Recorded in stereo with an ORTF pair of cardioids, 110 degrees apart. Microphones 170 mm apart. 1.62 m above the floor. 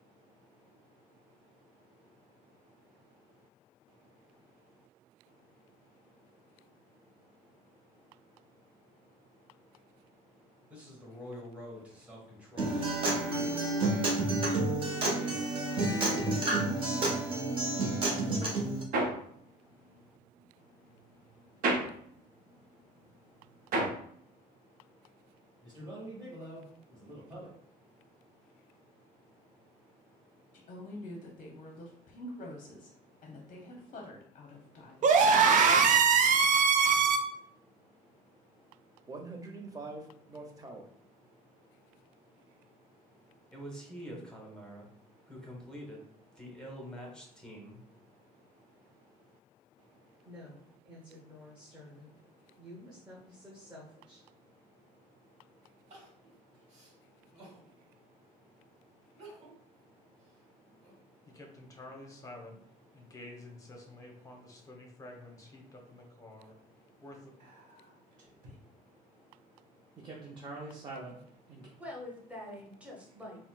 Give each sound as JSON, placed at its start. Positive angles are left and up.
{"t": 10.7, "sound": "a man speaking", "azimuth_deg": -10, "distance_m": 1.3}
{"t": 12.6, "sound": "a guitar", "azimuth_deg": -35, "distance_m": 0.9}
{"t": 18.9, "sound": "hammering", "azimuth_deg": -65, "distance_m": 0.7}
{"t": 25.6, "sound": "a man speaking", "azimuth_deg": -25, "distance_m": 1.2}
{"t": 30.5, "sound": "a woman speaking", "azimuth_deg": 50, "distance_m": 0.7}
{"t": 35.0, "sound": "a scream", "azimuth_deg": -55, "distance_m": 0.6}
{"t": 39.1, "sound": "a man speaking", "azimuth_deg": -25, "distance_m": 0.7}
{"t": 43.5, "sound": "a man speaking", "azimuth_deg": 5, "distance_m": 1.0}
{"t": 50.2, "sound": "a woman speaking", "azimuth_deg": -10, "distance_m": 0.9}
{"t": 55.9, "sound": "crying", "azimuth_deg": -50, "distance_m": 2.0}
{"t": 61.3, "sound": "a man speaking", "azimuth_deg": 20, "distance_m": 0.8}
{"t": 67.4, "sound": "whispering", "azimuth_deg": -55, "distance_m": 1.8}
{"t": 70.0, "sound": "a man speaking", "azimuth_deg": -30, "distance_m": 0.5}
{"t": 71.8, "sound": "a woman speaking", "azimuth_deg": -10, "distance_m": 0.9}